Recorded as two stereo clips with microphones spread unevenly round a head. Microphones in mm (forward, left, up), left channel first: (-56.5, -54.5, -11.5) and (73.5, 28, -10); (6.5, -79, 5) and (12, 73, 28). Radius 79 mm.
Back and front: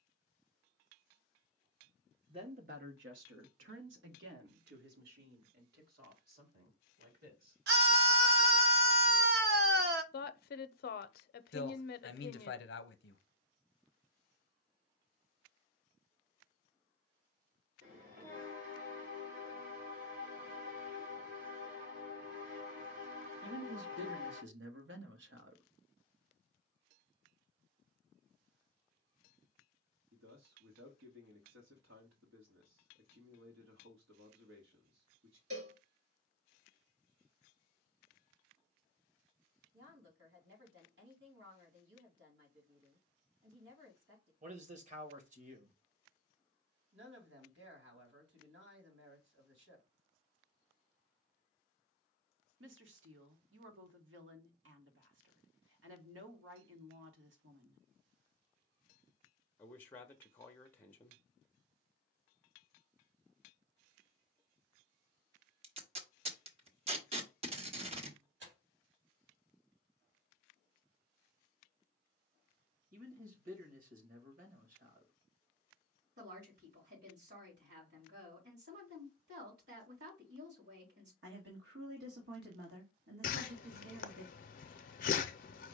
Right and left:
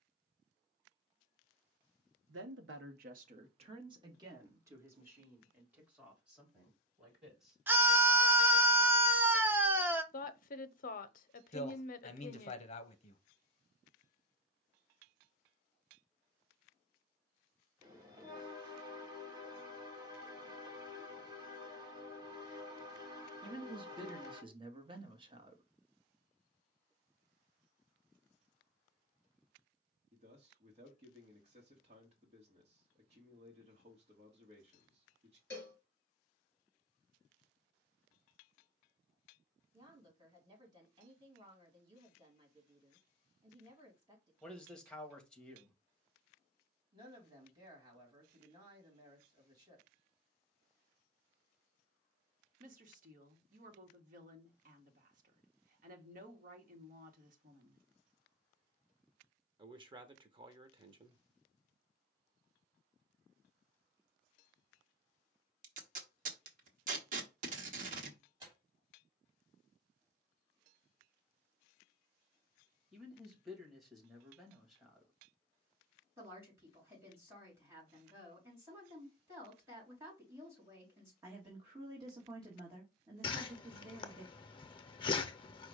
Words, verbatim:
Then the battered jester turns again to his machine and ticks off something like this. Thought fitted thought. Opinion Phil, met opinion. I mean to fight it out with you. Even his bitterness is never venomous, however. He thus, without giving an excessive time to the business, accumulated a host of observations, which... The onlooker had never done anything wronger than you have done, my good reader, and he never expected... What is this cow worth to you? None of them dare, however, to deny the merits of the ship. Mister Steele, you are both a villain and a bastard, and have no right in law to this woman. I wish rather to call your attention. Even his bitterness is never venomous, however. The larger people had been sorry to have them go, and some of them felt that without the eels awake and... I have been cruelly disappointed, Mother, and the subject is very big.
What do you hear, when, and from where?
2.3 s a woman speaking: 95° left, 0.7 m; by 7.6 s straight ahead, 3.5 m
7.7 s a scream: 10° left, 0.9 m
10.1 s a woman speaking: 120° right, 0.6 m
11.5 s a man speaking: 135° right, 0.7 m
17.8 s a bell: 20° left, 1.8 m
23.4 s a man speaking: 25° left, 1.1 m
30.1 s a man speaking: 35° left, 1.1 m
35.5 s a cowbell: 10° right, 3 m
39.7 s a woman speaking: 25° left, 2.5 m
44.4 s a man speaking: 10° right, 1.4 m
46.9 s a man speaking: 25° left, 2.5 m
52.6 s a woman speaking: 50° left, 1.1 m
59.6 s a man speaking: 140° left, 0.6 m
65.6 s tape being pulled: 75° left, 1.0 m
68.4 s tearing paper: 25° left, 2.5 m
72.9 s a man speaking: 5° right, 1.9 m
76.2 s a woman speaking: 15° left, 3.5 m
81.2 s a woman speaking: 20° left, 1.4 m
83.2 s a whoosh: 135° right, 0.6 m